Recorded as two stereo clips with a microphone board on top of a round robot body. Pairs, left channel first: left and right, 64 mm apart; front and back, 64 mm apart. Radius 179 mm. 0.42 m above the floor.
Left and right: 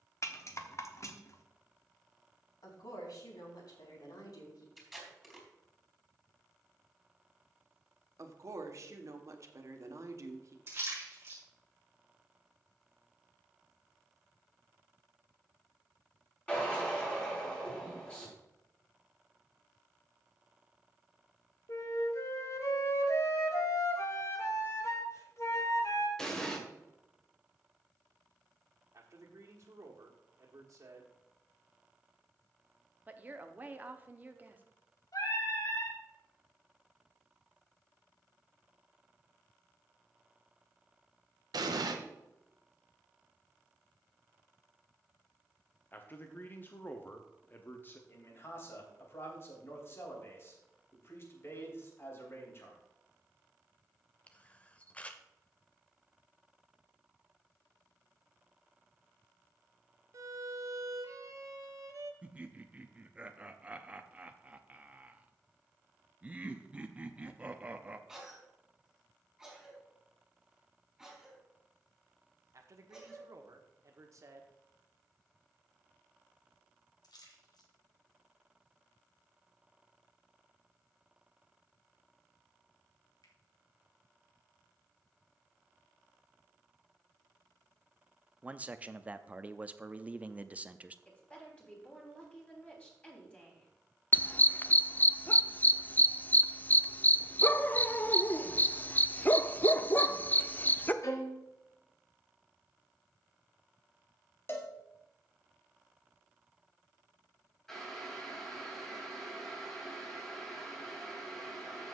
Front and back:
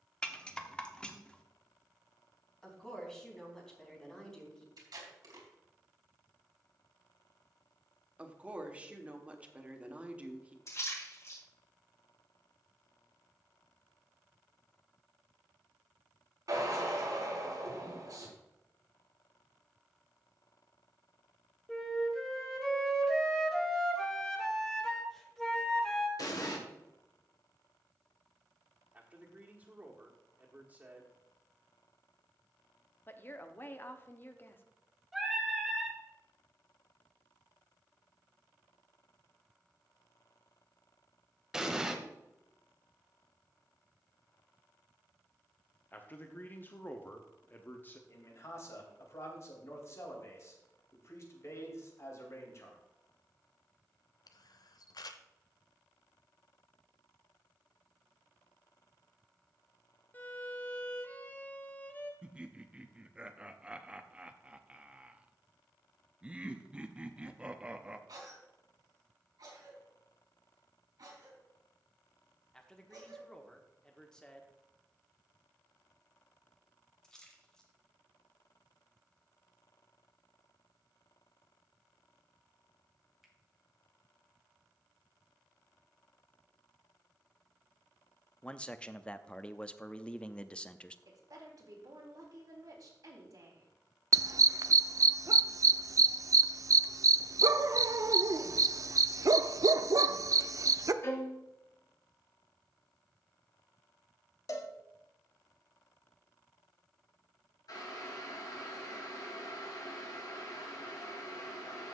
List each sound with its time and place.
0.2 s a rattle: 70° left, 1.5 m
2.6 s a woman speaking: 80° left, 4 m
4.8 s tape being pulled: straight behind, 4 m
8.2 s a woman speaking: 115° right, 1.6 m
10.7 s a splash: 40° right, 5 m
16.5 s a drill: 160° left, 5 m
21.7 s a flute: 85° left, 2 m
26.2 s an explosion: 10° left, 2 m
28.9 s a man speaking: 120° right, 1.8 m
33.1 s a woman speaking: 40° right, 1.3 m
35.1 s singing: 95° left, 3 m
41.5 s an explosion: 100° right, 1.1 m
45.9 s a man speaking: 45° left, 1.1 m
48.1 s a man speaking: 40° left, 3 m
54.3 s a camera shutter: 20° left, 0.6 m
60.1 s a violin: 60° right, 1.2 m
62.2 s laughter: 130° right, 0.9 m
68.1 s a cough: straight behind, 4 m
72.5 s a man speaking: 75° right, 1.5 m
77.0 s a splash: 80° left, 1.6 m
83.2 s a finger snap: 95° left, 2.5 m
88.4 s a man speaking: 55° right, 0.8 m
91.0 s a woman speaking: 160° left, 4 m
94.1 s a dog barking: 150° left, 0.6 m
101.0 s a violin: 50° left, 0.9 m
104.5 s a cowbell: 35° left, 0.6 m
107.7 s boiling: 5° left, 3.5 m